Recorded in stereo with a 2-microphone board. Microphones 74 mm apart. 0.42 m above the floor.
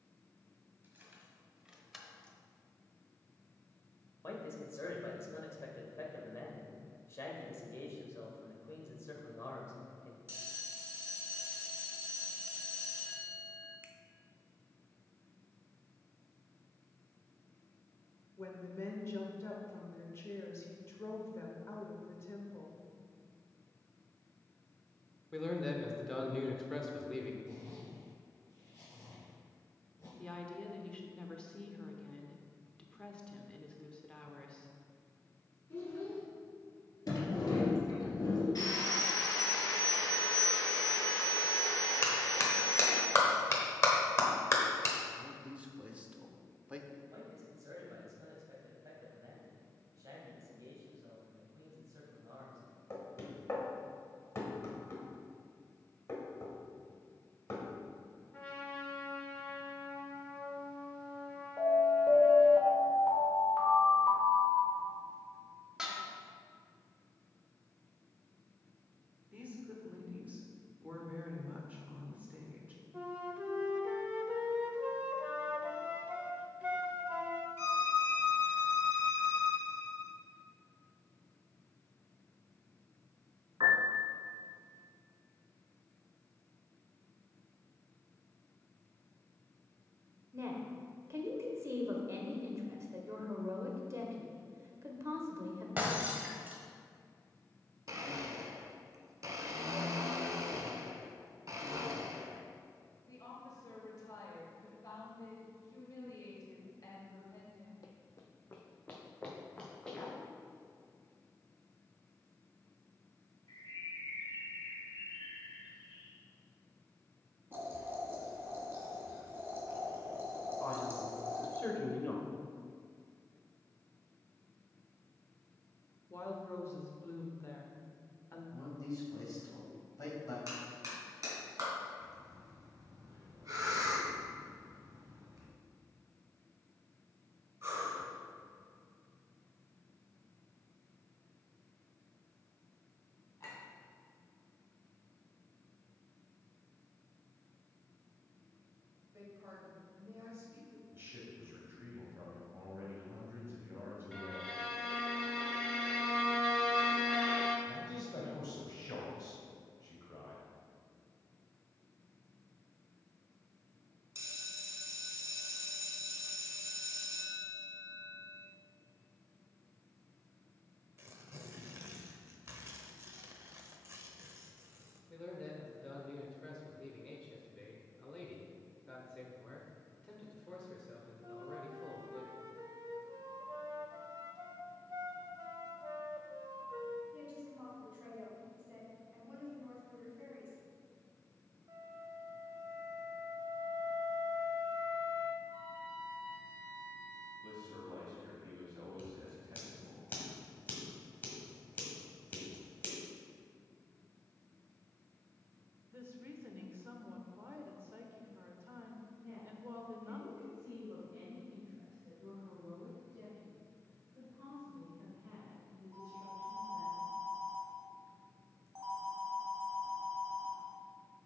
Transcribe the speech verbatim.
White is concerned by this unexpected effect on the men. Shaggy disengaged himself from the Queen's encircling arms and... When the men jumped up from their chairs, he drove them out of the temple. We learned that as the Dawn Noon Express was leaving. The idea that he should never see her again depressed him in his lucid hours. White lose voice though. White. White is concerned by this unexpected effect on the men. Shaggy disengaged himself from the Queen's encircling arms. These good ladies were very much on the stage. Now, can you conceive of any interest that your heroic deputy could possibly have... The officer retired, confounded, humiliated, and repentant. Wild roses bloomed there, and what this voice though? Wait, but beg pardon, may I speak with... The ship was retrieval from him already hundreds of yards away. That is the House of Shocks, she cried. We learned that as the Dawn Noon Express was leaving H yesterday, a lady, God save the mark, attempted to force herself into the already full flip. We have just come off of the Tryo, he said, and one of the North Quarter ferries. With Sir Leicester, he was always as technical. This reasoning somewhat quieted Psyche for a time, now, and while did not... Can you conceive of any interest that your heroic deputy could possibly have had in the destruction of that...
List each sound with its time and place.
0.8 s keys jangling: 30° right (ahead or behind), 1.6 m; by 2.4 s 20° left (ahead or behind), 0.8 m
4.2 s a man speaking: 40° left (ahead or behind), 1.4 m
10.3 s a bell: 35° right (ahead or behind), 1.1 m
13.8 s a finger snap: 25° right (ahead or behind), 0.7 m
18.4 s a woman speaking: 40° left (ahead or behind), 1.2 m
25.3 s a man speaking: 5° left (ahead or behind), 0.8 m
27.5 s a zipper: 35° left (ahead or behind), 3 m
30.2 s a woman speaking: 15° left (ahead or behind), 0.8 m
35.7 s a child speaking: 30° left (ahead or behind), 2.5 m
37.1 s a sliding door: 55° left (ahead or behind), 2.5 m
38.5 s sawing: 55° left (ahead or behind), 2.5 m
42.0 s a clap: 40° left (ahead or behind), 1.2 m
45.1 s a man speaking: 15° right (ahead or behind), 0.8 m
47.1 s a man speaking: 50° right (ahead or behind), 2.5 m
52.9 s knocking: 40° left (ahead or behind), 1.4 m
58.3 s a trumpet: 25° left (ahead or behind), 1.7 m
61.6 s an alarm: 15° left (ahead or behind), 2 m
65.8 s dishes clattering: 10° right (ahead or behind), 1.5 m
69.3 s a woman speaking: 20° right (ahead or behind), 1.4 m
72.9 s a flute: 20° right (ahead or behind), 0.8 m
77.6 s a violin: 35° left (ahead or behind), 1.3 m
83.6 s a piano: 90° right, 1.3 m
90.3 s a woman speaking: 40° right (ahead or behind), 1.2 m
95.8 s breaking glass: 25° right (ahead or behind), 1.2 m
97.9 s a blender: 50° right (ahead or behind), 0.9 m
103.0 s a woman speaking: 55° left (ahead or behind), 2 m
107.8 s running footsteps: 55° left (ahead or behind), 0.8 m; by 110.2 s 10° left (ahead or behind), 3 m
113.5 s a bird: 75° left (ahead or behind), 1.1 m
117.5 s boiling: 30° right (ahead or behind), 1.5 m
120.6 s a man speaking: 30° left (ahead or behind), 1.3 m
126.1 s a woman speaking: 35° left (ahead or behind), 1.1 m
128.5 s a man speaking: 55° left (ahead or behind), 3 m
130.5 s a clap: 45° right (ahead or behind), 3 m
132.0 s breathing: 55° right (ahead or behind), 1.8 m
137.6 s breathing: 40° right (ahead or behind), 1.9 m
143.4 s a clink: 35° left (ahead or behind), 2.5 m
149.1 s a woman speaking: 40° right (ahead or behind), 2 m
150.9 s a man speaking: 35° right (ahead or behind), 2.5 m
154.1 s a violin: 10° left (ahead or behind), 1.1 m
157.7 s a man speaking: 65° left (ahead or behind), 2.5 m
164.2 s a bell: 40° right (ahead or behind), 0.7 m
171.0 s tearing paper: 35° right (ahead or behind), 0.8 m
175.1 s a man speaking: 15° left (ahead or behind), 1.0 m
181.2 s a flute: 65° right (ahead or behind), 0.7 m
187.1 s a woman speaking: 20° right (ahead or behind), 3 m
191.7 s a flute: 55° right (ahead or behind), 1.4 m
195.4 s a trumpet: 30° left (ahead or behind), 2.5 m
197.4 s a man speaking: 65° right (ahead or behind), 2.5 m
199.0 s scissors: 25° left (ahead or behind), 1.5 m
205.9 s a woman speaking: 30° right (ahead or behind), 1.0 m
209.2 s a woman speaking: 30° right (ahead or behind), 2 m
215.9 s a phone ringing: 40° right (ahead or behind), 1.7 m